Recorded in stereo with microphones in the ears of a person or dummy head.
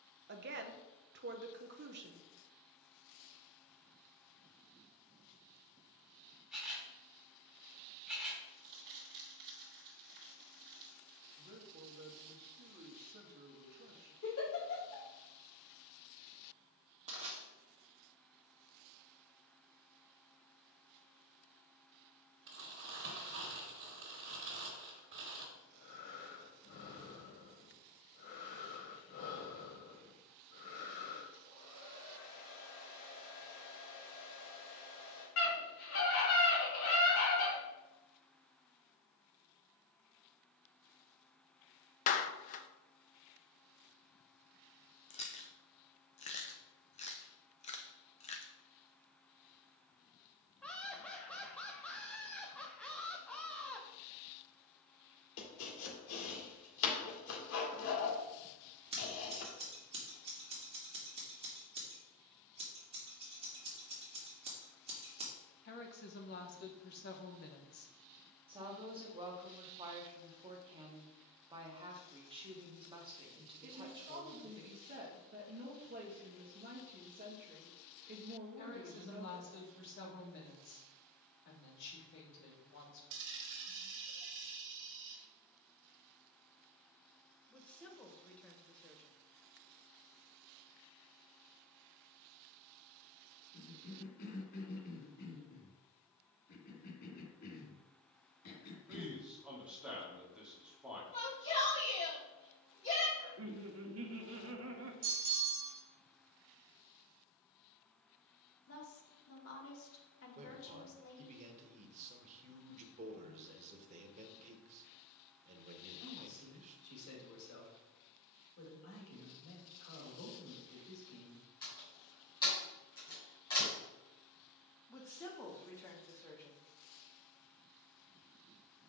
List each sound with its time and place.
0.3 s a woman speaking: 45° right (ahead or behind), 0.6 m
6.5 s a camera shutter: 5° left (ahead or behind), 3 m
8.5 s crumpling: 65° right (ahead or behind), 1.4 m
11.4 s a man speaking: 40° right (ahead or behind), 1.4 m
14.2 s a giggle: 75° left (ahead or behind), 3 m
17.1 s crushing: 25° right (ahead or behind), 1.8 m
22.5 s crumpling: 60° right (ahead or behind), 1.8 m
25.6 s breathing: 55° left (ahead or behind), 1.4 m
31.3 s a hair dryer: 55° left (ahead or behind), 3 m
35.4 s a scream: 80° left, 3 m
42.1 s a clap: 40° left (ahead or behind), 0.5 m
45.1 s chewing: 45° left (ahead or behind), 0.7 m
50.6 s laughter: 15° left (ahead or behind), 1.3 m
55.4 s chopping: 65° left (ahead or behind), 1.7 m
58.9 s scissors: 20° right (ahead or behind), 2 m
65.7 s a woman speaking: 60° left (ahead or behind), 1.2 m
68.5 s a woman speaking: 15° right (ahead or behind), 1.6 m
73.6 s a woman speaking: 30° right (ahead or behind), 1.6 m
78.6 s a woman speaking: 80° left, 2 m
83.1 s a dropped coin: 70° right (ahead or behind), 1.2 m
87.5 s a woman speaking: centre (ahead or behind), 1.0 m
93.5 s a cough: 50° left (ahead or behind), 1.9 m
98.9 s a man speaking: centre (ahead or behind), 2.5 m
101.1 s a shout: 45° left (ahead or behind), 3.5 m
103.2 s laughter: 80° right, 1.4 m
105.0 s a bell: 35° right (ahead or behind), 2 m
108.7 s a woman speaking: 70° left (ahead or behind), 2 m
110.4 s a man speaking: 50° right (ahead or behind), 1.1 m
116.0 s a man speaking: 75° left (ahead or behind), 3 m
121.6 s a door slam: 35° left (ahead or behind), 3.5 m
124.9 s a woman speaking: 25° left (ahead or behind), 1.5 m